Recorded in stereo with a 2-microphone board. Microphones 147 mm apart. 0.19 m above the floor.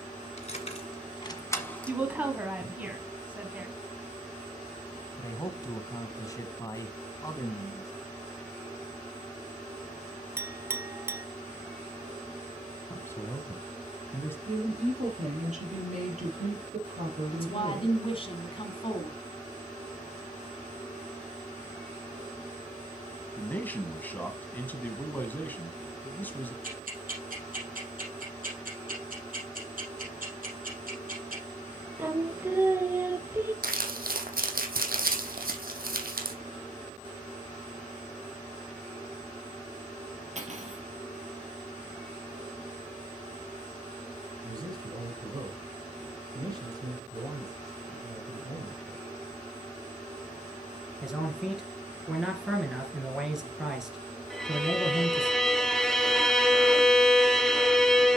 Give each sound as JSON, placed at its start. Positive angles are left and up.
{"t": 0.4, "sound": "keys jangling", "side_deg": 50, "distance_m": 1.7}
{"t": 1.9, "sound": "a woman speaking", "side_deg": -10, "distance_m": 1.6}
{"t": 5.2, "sound": "a man speaking", "side_deg": 25, "distance_m": 1.0}
{"t": 10.4, "sound": "a clink", "side_deg": -15, "distance_m": 0.7}
{"t": 12.9, "sound": "a man speaking", "side_deg": 15, "distance_m": 1.1}
{"t": 14.5, "sound": "a woman speaking", "side_deg": -55, "distance_m": 4.0}
{"t": 17.3, "sound": "a woman speaking", "side_deg": 40, "distance_m": 1.5}
{"t": 23.4, "sound": "a man speaking", "side_deg": 15, "distance_m": 1.3}
{"t": 26.6, "sound": "ticking", "side_deg": -70, "distance_m": 4.0}
{"t": 32.0, "sound": "singing", "side_deg": -15, "distance_m": 0.7}
{"t": 33.6, "sound": "crumpling", "side_deg": -85, "distance_m": 1.4}
{"t": 40.4, "sound": "cutlery clinking", "side_deg": -55, "distance_m": 2.5}
{"t": 44.4, "sound": "a man speaking", "side_deg": -25, "distance_m": 3.5}
{"t": 51.0, "sound": "a man speaking", "side_deg": -5, "distance_m": 2.5}
{"t": 54.3, "sound": "a violin", "side_deg": 0, "distance_m": 1.1}